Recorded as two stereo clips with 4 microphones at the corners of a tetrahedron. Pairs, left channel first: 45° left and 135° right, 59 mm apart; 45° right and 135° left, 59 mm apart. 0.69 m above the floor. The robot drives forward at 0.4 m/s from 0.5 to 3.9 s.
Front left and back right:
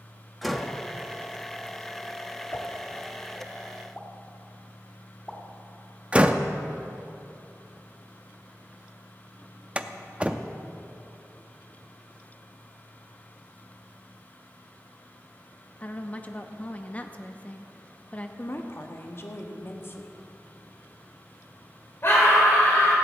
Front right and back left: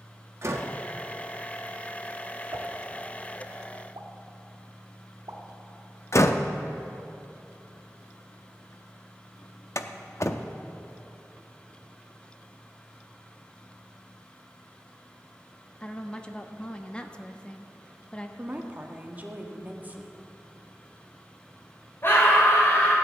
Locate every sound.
0.4 s a door slam: 135° left, 0.8 m; by 0.8 s 145° left, 0.8 m
2.5 s a pop: 100° left, 1.3 m; by 5.4 s 125° left, 1.5 m
6.1 s a door slam: 70° right, 0.5 m
15.8 s a woman speaking: 5° left, 0.6 m
18.4 s a woman speaking: 80° left, 0.9 m
22.0 s a scream: straight ahead, 3 m